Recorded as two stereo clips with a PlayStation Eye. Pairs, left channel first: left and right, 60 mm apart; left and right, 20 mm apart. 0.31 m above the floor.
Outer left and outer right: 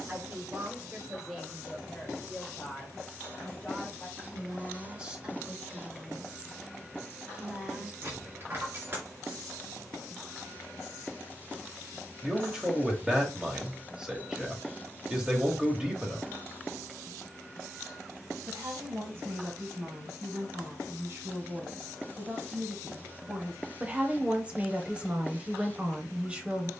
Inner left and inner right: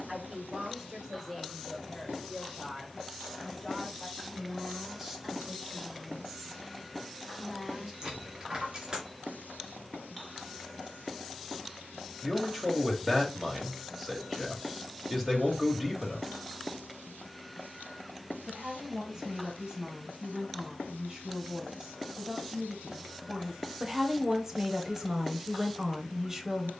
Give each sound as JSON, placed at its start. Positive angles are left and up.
{"t": 0.1, "sound": "a woman speaking", "side_deg": -30, "distance_m": 1.4}
{"t": 4.2, "sound": "a woman speaking", "side_deg": -20, "distance_m": 1.3}
{"t": 8.0, "sound": "a dropped coin", "side_deg": -35, "distance_m": 2.0}
{"t": 12.2, "sound": "a man speaking", "side_deg": -15, "distance_m": 1.0}
{"t": 18.5, "sound": "a woman speaking", "side_deg": -40, "distance_m": 1.6}
{"t": 23.8, "sound": "a woman speaking", "side_deg": -20, "distance_m": 1.2}